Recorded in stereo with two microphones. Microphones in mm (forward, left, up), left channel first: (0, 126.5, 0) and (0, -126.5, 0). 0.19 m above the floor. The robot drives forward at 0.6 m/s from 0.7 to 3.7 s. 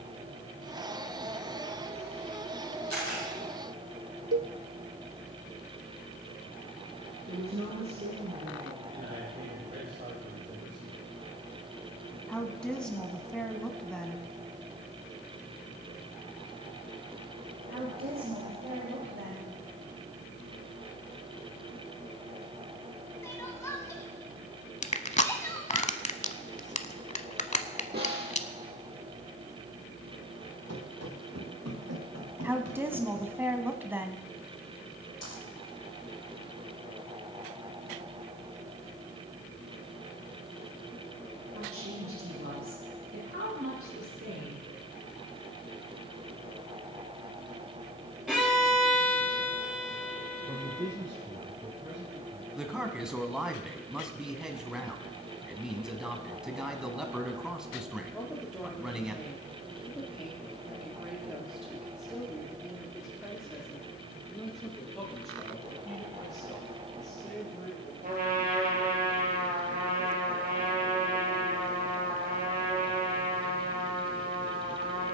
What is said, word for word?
How dismal the fair looked then! How dismal the fair looked then! How dismal the fair looked then! How changed he was, yet how much the same. From the business point to a present decree. The carcass or live bait must be hedged round, and means adopted to guide the leopard across the string. Over the door of running out. He would paint like a gray ghost, still breathing in his predecessor. Then I took the cooking style and beat it myself. A savory.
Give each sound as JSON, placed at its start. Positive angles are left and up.
{"t": 2.9, "sound": "a camera shutter", "side_deg": -70, "distance_m": 5.0}
{"t": 4.3, "sound": "a cowbell", "side_deg": -70, "distance_m": 1.0}
{"t": 7.3, "sound": "a woman speaking", "side_deg": -60, "distance_m": 7.5}
{"t": 8.9, "sound": "a man speaking", "side_deg": -40, "distance_m": 7.5}
{"t": 12.3, "sound": "a woman speaking", "side_deg": 5, "distance_m": 1.3}
{"t": 17.7, "sound": "a woman speaking", "side_deg": -55, "distance_m": 6.0}
{"t": 23.2, "sound": "crying", "side_deg": 10, "distance_m": 1.8}
{"t": 24.8, "sound": "crushing", "side_deg": 30, "distance_m": 0.7}
{"t": 27.9, "sound": "a snare drum", "side_deg": -40, "distance_m": 4.0}
{"t": 30.7, "sound": "running footsteps", "side_deg": -80, "distance_m": 2.5}
{"t": 32.4, "sound": "a woman speaking", "side_deg": -10, "distance_m": 1.2}
{"t": 35.2, "sound": "a dropped coin", "side_deg": 85, "distance_m": 2.0}
{"t": 41.5, "sound": "a woman speaking", "side_deg": -60, "distance_m": 7.0}
{"t": 48.3, "sound": "a violin", "side_deg": -5, "distance_m": 5.0}
{"t": 50.5, "sound": "a man speaking", "side_deg": -15, "distance_m": 2.5}
{"t": 52.5, "sound": "a man speaking", "side_deg": -5, "distance_m": 1.6}
{"t": 58.1, "sound": "a woman speaking", "side_deg": 5, "distance_m": 4.5}
{"t": 64.3, "sound": "a man speaking", "side_deg": 15, "distance_m": 4.5}
{"t": 68.0, "sound": "a trumpet", "side_deg": -35, "distance_m": 3.0}